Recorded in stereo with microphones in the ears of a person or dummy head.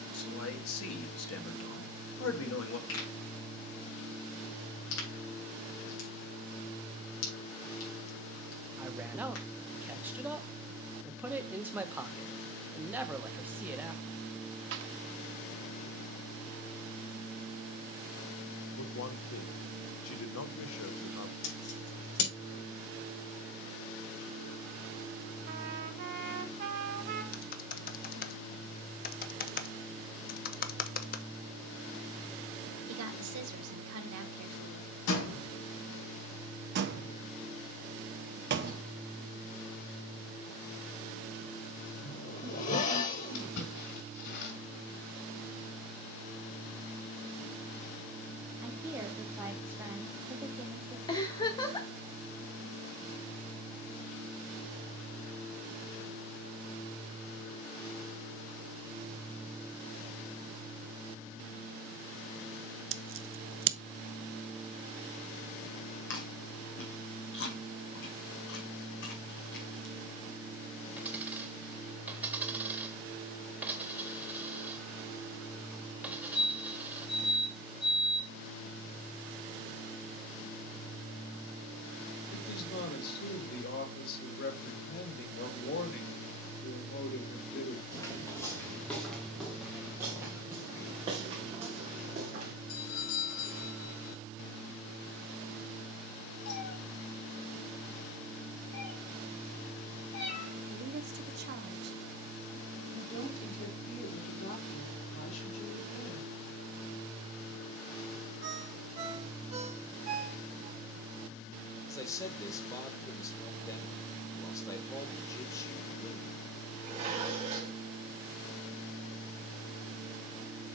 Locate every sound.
0.1 s a man speaking: 75° left (ahead or behind), 1.6 m
2.9 s a pop: 80° left, 3 m
8.8 s a man speaking: 10° right (ahead or behind), 0.8 m
14.7 s a clap: 70° right (ahead or behind), 1.1 m
18.8 s a man speaking: 80° left, 0.9 m
21.4 s scissors: 75° left (ahead or behind), 3.5 m
25.4 s a trumpet: 50° right (ahead or behind), 1.2 m
27.3 s typing on a keyboard: 40° left (ahead or behind), 0.7 m
32.9 s a woman speaking: 80° right, 1.5 m
35.1 s a door slam: 85° left, 3 m
36.8 s a door slam: 55° right (ahead or behind), 0.8 m
42.0 s a zipper: 40° left (ahead or behind), 1.9 m
43.4 s a splash: 60° left (ahead or behind), 3.5 m
48.6 s a woman speaking: 10° right (ahead or behind), 1.6 m
51.1 s a giggle: 25° left (ahead or behind), 1.3 m
62.9 s scissors: 65° right (ahead or behind), 0.8 m
66.1 s chewing: 65° left (ahead or behind), 1.7 m
71.0 s a dropped coin: 10° right (ahead or behind), 1.1 m
76.1 s a fire alarm: 45° left (ahead or behind), 2 m
82.3 s a man speaking: 55° left (ahead or behind), 2 m
87.9 s footsteps: 20° left (ahead or behind), 2.5 m; by 92.5 s 40° right (ahead or behind), 3 m
92.7 s a doorbell: 70° left (ahead or behind), 2 m
96.5 s a cat meowing: 60° left (ahead or behind), 1.6 m
100.7 s a woman speaking: 50° right (ahead or behind), 0.6 m
102.9 s a woman speaking: 75° left (ahead or behind), 3.5 m
108.4 s a ringtone: 35° right (ahead or behind), 2 m
111.9 s a man speaking: 15° left (ahead or behind), 1.1 m
116.8 s dishes clattering: 35° right (ahead or behind), 2.5 m